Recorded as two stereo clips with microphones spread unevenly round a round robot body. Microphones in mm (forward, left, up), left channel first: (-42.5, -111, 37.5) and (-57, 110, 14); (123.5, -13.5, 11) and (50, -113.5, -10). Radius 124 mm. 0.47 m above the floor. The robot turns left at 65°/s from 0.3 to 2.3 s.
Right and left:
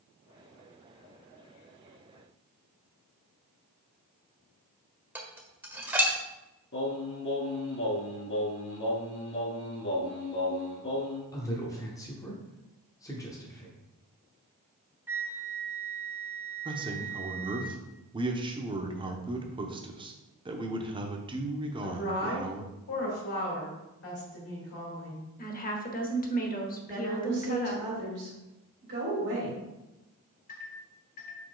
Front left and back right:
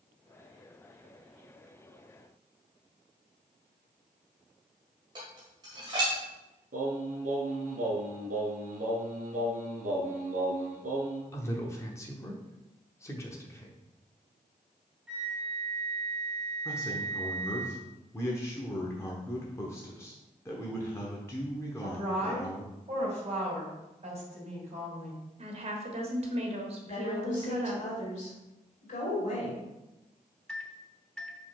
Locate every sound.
5.2 s dishes clattering: 170° left, 1.4 m
6.7 s singing: 120° right, 1.6 m
11.3 s a man speaking: 15° right, 0.9 m
15.1 s a flute: 165° left, 0.8 m
16.6 s a man speaking: 125° left, 0.9 m
21.8 s a woman speaking: 105° right, 3 m
25.4 s a woman speaking: 135° right, 1.3 m
26.8 s a woman speaking: 50° left, 2.5 m
30.5 s a microwave: 35° right, 1.0 m